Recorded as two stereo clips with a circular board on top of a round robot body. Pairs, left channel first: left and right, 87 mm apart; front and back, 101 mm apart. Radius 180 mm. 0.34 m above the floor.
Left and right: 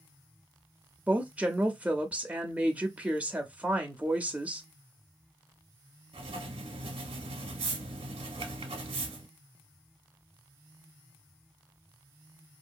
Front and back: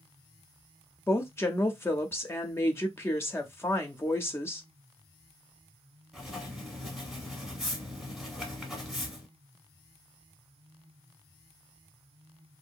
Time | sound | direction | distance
1.1 | a woman speaking | 30° right | 0.9 m
6.1 | writing | 90° right | 0.6 m